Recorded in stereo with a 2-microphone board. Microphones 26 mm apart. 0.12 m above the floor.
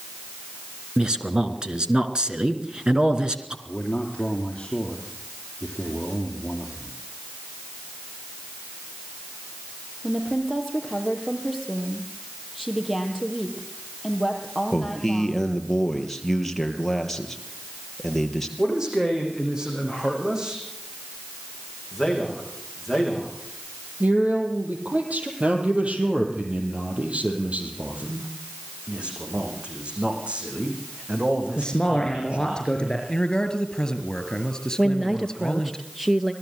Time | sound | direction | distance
1.0 | a man speaking | 35° right (ahead or behind) | 2 m
3.6 | a man speaking | 25° left (ahead or behind) | 3.5 m
10.0 | a woman speaking | 10° right (ahead or behind) | 4 m
14.7 | a man speaking | 10° left (ahead or behind) | 3 m
18.6 | a man speaking | 25° right (ahead or behind) | 7.5 m
21.9 | a man speaking | 5° right (ahead or behind) | 10 m
24.0 | a woman speaking | 70° right (ahead or behind) | 5 m
25.4 | a man speaking | 55° right (ahead or behind) | 5 m
28.9 | a man speaking | 45° right (ahead or behind) | 7 m
31.6 | a man speaking | 30° left (ahead or behind) | 5 m
33.1 | a man speaking | 25° left (ahead or behind) | 2.5 m
34.8 | a woman speaking | 10° right (ahead or behind) | 2.5 m